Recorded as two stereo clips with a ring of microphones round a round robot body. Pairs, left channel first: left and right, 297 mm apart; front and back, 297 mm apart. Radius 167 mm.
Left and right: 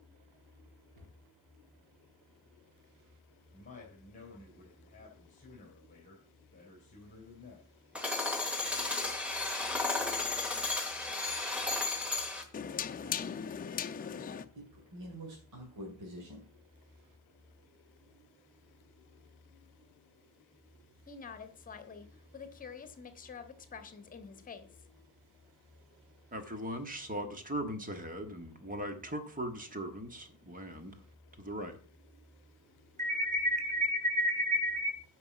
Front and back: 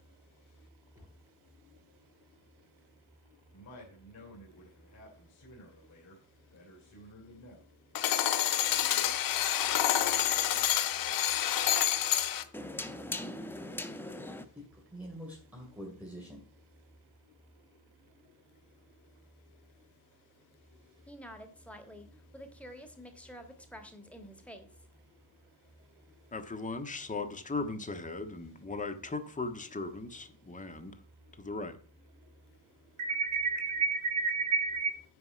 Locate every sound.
0.9 s a cupboard door: 100° right, 4 m
3.5 s a man speaking: 25° left, 2.5 m
8.0 s hammering: 5° right, 0.9 m
12.5 s knocking: 75° left, 0.7 m
14.6 s a man speaking: 95° right, 2.5 m
21.1 s a woman speaking: 80° left, 1.3 m
26.3 s a man speaking: 45° right, 1.3 m
33.0 s an alarm: 155° right, 3 m